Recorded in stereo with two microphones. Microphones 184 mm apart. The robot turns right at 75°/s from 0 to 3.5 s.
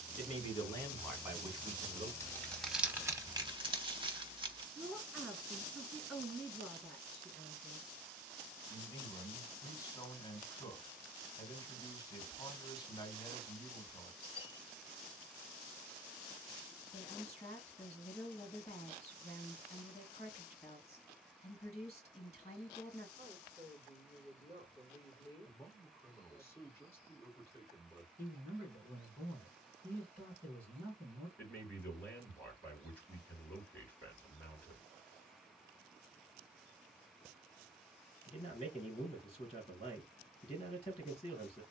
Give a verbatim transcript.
It may be the landmark by which we can locate. Your absence was the only drawback, she answered. In England, Wheatstone and Cook have introduced a ponderous magnetic needle telescope. They unstrapped those little leather bags round under their cartridge belts and produced in tiny gold knuckles. I told you you would not believe me. Among the criminals so justly overtaken by... He remembered that when a boy, he had thought there was nothing more... It may be the landmark by which we can locate Phantom Mountain. He did not make any movement to switch off the light. He did not attempt to conceal himself.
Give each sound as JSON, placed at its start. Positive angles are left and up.
{"t": 0.2, "sound": "a man speaking", "azimuth_deg": 110, "distance_m": 1.7}
{"t": 2.2, "sound": "crumpling", "side_deg": 15, "distance_m": 0.9}
{"t": 4.8, "sound": "a woman speaking", "side_deg": 0, "distance_m": 2.5}
{"t": 8.7, "sound": "a man speaking", "side_deg": 20, "distance_m": 1.6}
{"t": 14.2, "sound": "a bell", "side_deg": 30, "distance_m": 2.5}
{"t": 16.9, "sound": "a woman speaking", "side_deg": 35, "distance_m": 1.8}
{"t": 23.2, "sound": "a woman speaking", "side_deg": 25, "distance_m": 3.0}
{"t": 25.4, "sound": "a man speaking", "side_deg": 15, "distance_m": 2.0}
{"t": 28.2, "sound": "a man speaking", "side_deg": 10, "distance_m": 2.5}
{"t": 31.4, "sound": "a man speaking", "side_deg": 10, "distance_m": 3.0}
{"t": 38.3, "sound": "a man speaking", "side_deg": 30, "distance_m": 2.5}